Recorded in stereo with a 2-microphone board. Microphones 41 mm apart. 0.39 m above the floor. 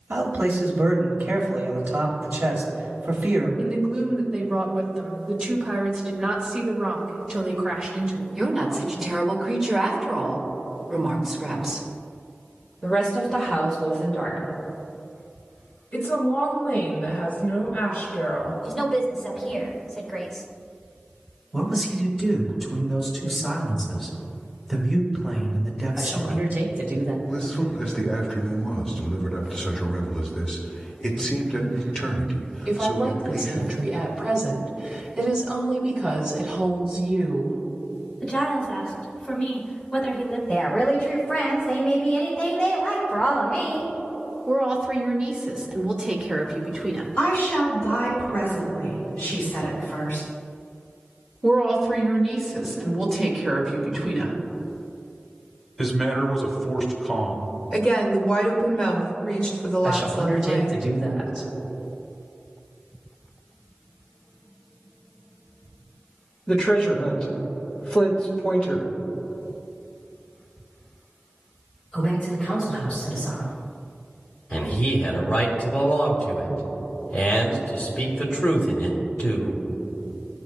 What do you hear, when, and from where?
0.1 s a man speaking: 50° right (ahead or behind), 1.5 m
3.6 s a woman speaking: 20° right (ahead or behind), 1.2 m
8.3 s a woman speaking: 5° right (ahead or behind), 1.4 m
12.8 s a woman speaking: 20° left (ahead or behind), 1.1 m
15.9 s a woman speaking: 45° left (ahead or behind), 2 m
18.6 s a woman speaking: 10° left (ahead or behind), 1.0 m
21.5 s a man speaking: centre (ahead or behind), 1.1 m
26.0 s a man speaking: 45° right (ahead or behind), 1.1 m
27.3 s a man speaking: 20° left (ahead or behind), 0.9 m
32.7 s a woman speaking: 20° right (ahead or behind), 1.1 m
38.2 s a woman speaking: 25° left (ahead or behind), 1.3 m
40.5 s a woman speaking: 30° left (ahead or behind), 1.4 m
44.5 s a woman speaking: 20° right (ahead or behind), 0.8 m
47.2 s a woman speaking: 55° left (ahead or behind), 2 m
51.4 s a woman speaking: 5° left (ahead or behind), 1.4 m
55.8 s a man speaking: centre (ahead or behind), 0.9 m
57.7 s a woman speaking: 25° left (ahead or behind), 1.0 m
59.8 s a man speaking: 10° right (ahead or behind), 1.4 m
66.5 s a woman speaking: 35° left (ahead or behind), 1.1 m
71.9 s a man speaking: 35° left (ahead or behind), 2 m
74.5 s a man speaking: 50° left (ahead or behind), 1.3 m